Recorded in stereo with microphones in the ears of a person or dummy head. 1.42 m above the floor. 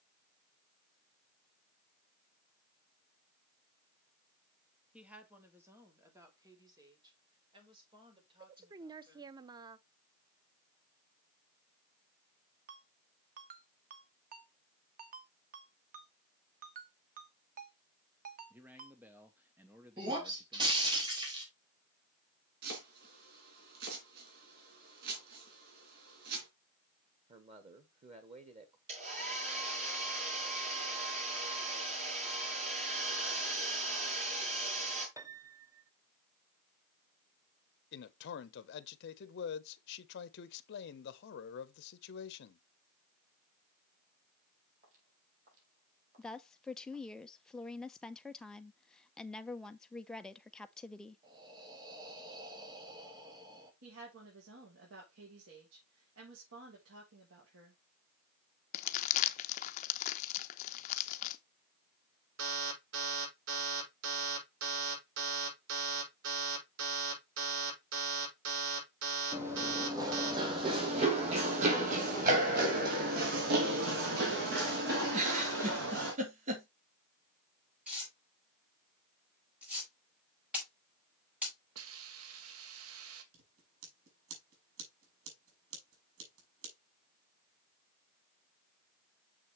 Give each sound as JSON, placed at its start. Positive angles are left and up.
{"t": 4.9, "sound": "a woman speaking", "side_deg": -5, "distance_m": 1.7}
{"t": 8.4, "sound": "a woman speaking", "side_deg": -20, "distance_m": 0.5}
{"t": 12.7, "sound": "a ringtone", "side_deg": -45, "distance_m": 0.9}
{"t": 18.5, "sound": "a man speaking", "side_deg": -5, "distance_m": 0.9}
{"t": 20.0, "sound": "breaking glass", "side_deg": -25, "distance_m": 3.5}
{"t": 22.6, "sound": "chopping", "side_deg": -55, "distance_m": 3.0}
{"t": 27.3, "sound": "a man speaking", "side_deg": -30, "distance_m": 1.1}
{"t": 28.9, "sound": "a hair dryer", "side_deg": -35, "distance_m": 5.0}
{"t": 35.2, "sound": "a piano", "side_deg": -15, "distance_m": 0.7}
{"t": 37.9, "sound": "a man speaking", "side_deg": 65, "distance_m": 1.0}
{"t": 44.8, "sound": "footsteps", "side_deg": -45, "distance_m": 5.0}
{"t": 46.2, "sound": "a woman speaking", "side_deg": 5, "distance_m": 0.8}
{"t": 51.2, "sound": "breathing", "side_deg": -20, "distance_m": 2.0}
{"t": 53.8, "sound": "a woman speaking", "side_deg": -75, "distance_m": 3.5}
{"t": 58.7, "sound": "crumpling", "side_deg": 45, "distance_m": 0.8}
{"t": 62.4, "sound": "an alarm", "side_deg": -70, "distance_m": 5.5}
{"t": 69.3, "sound": "running footsteps", "side_deg": -15, "distance_m": 3.0}
{"t": 75.1, "sound": "a giggle", "side_deg": -40, "distance_m": 3.5}
{"t": 77.9, "sound": "tearing paper", "side_deg": -5, "distance_m": 4.0}
{"t": 81.8, "sound": "a hiss", "side_deg": -80, "distance_m": 1.4}
{"t": 83.3, "sound": "scissors", "side_deg": -80, "distance_m": 4.5}